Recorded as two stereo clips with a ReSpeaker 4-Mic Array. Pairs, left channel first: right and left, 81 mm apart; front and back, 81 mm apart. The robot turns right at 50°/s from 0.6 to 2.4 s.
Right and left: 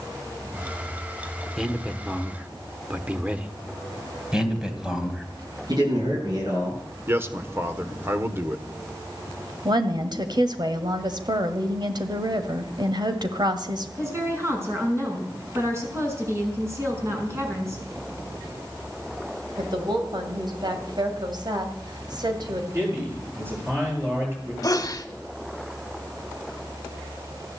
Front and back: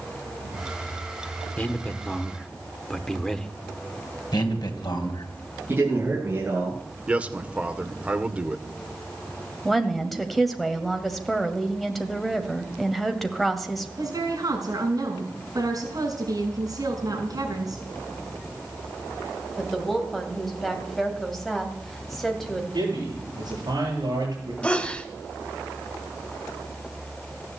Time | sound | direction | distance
1.6 | a man speaking | 20° left | 1.3 m
4.3 | a man speaking | 10° left | 2.5 m
5.7 | a man speaking | 115° left | 8.5 m
7.1 | a man speaking | 120° left | 1.4 m
9.7 | a woman speaking | 90° left | 1.8 m
14.0 | a woman speaking | 145° left | 5 m
19.6 | a woman speaking | 85° left | 3 m
22.7 | a man speaking | 150° left | 8 m
24.6 | a sneeze | 65° right | 1.7 m